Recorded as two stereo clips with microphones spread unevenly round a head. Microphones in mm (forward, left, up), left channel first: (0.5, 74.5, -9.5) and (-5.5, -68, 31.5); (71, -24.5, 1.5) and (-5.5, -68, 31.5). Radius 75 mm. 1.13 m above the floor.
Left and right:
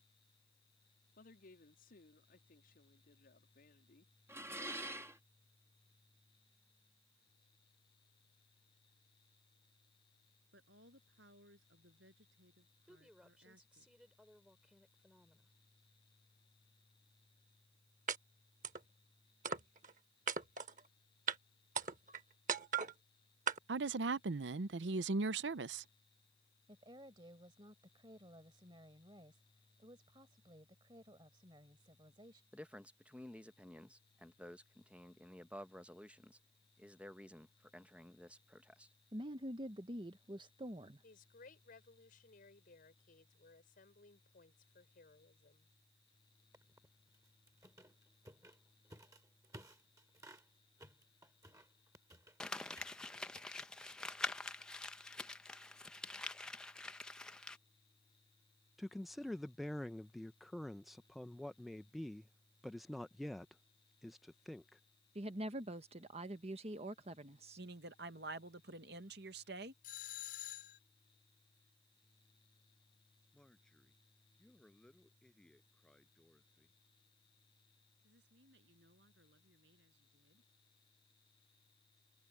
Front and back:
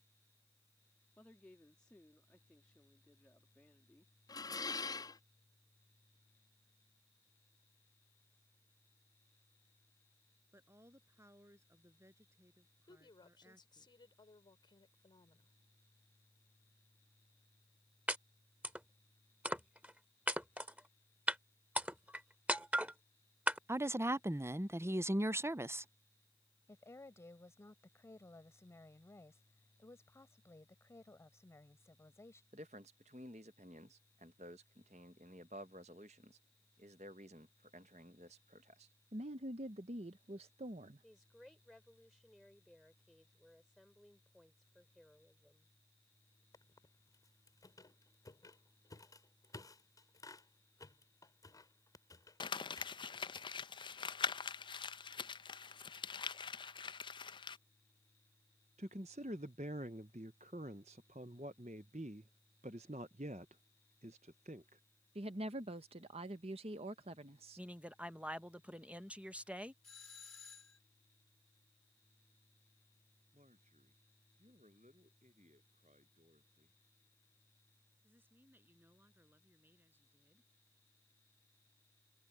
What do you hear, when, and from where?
1.2 s a woman speaking: 110° left
4.3 s dishes clattering: 20° right
10.5 s a woman speaking: 90° right
12.9 s a woman speaking: 10° right
18.1 s chopping: 90° right
23.7 s a woman speaking: 80° right
26.7 s a woman speaking: 30° right
32.5 s a man speaking: 175° right
39.1 s a woman speaking: 155° right
41.0 s a woman speaking: 120° left
46.5 s a squeak: 25° right
52.4 s crumpling: 5° left
58.8 s a man speaking: 175° left
65.2 s a woman speaking: 145° right
67.6 s a man speaking: 70° right
69.8 s a doorbell: 115° left
73.3 s a man speaking: 175° left
78.0 s a woman speaking: 85° right